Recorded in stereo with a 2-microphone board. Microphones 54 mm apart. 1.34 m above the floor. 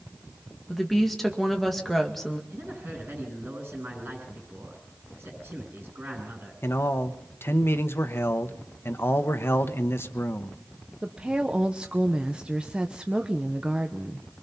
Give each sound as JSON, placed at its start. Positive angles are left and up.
{"t": 0.7, "sound": "a woman speaking", "side_deg": 0, "distance_m": 2.0}
{"t": 2.5, "sound": "a woman speaking", "side_deg": -45, "distance_m": 9.0}
{"t": 6.6, "sound": "a man speaking", "side_deg": 50, "distance_m": 1.1}
{"t": 11.0, "sound": "a woman speaking", "side_deg": -20, "distance_m": 0.9}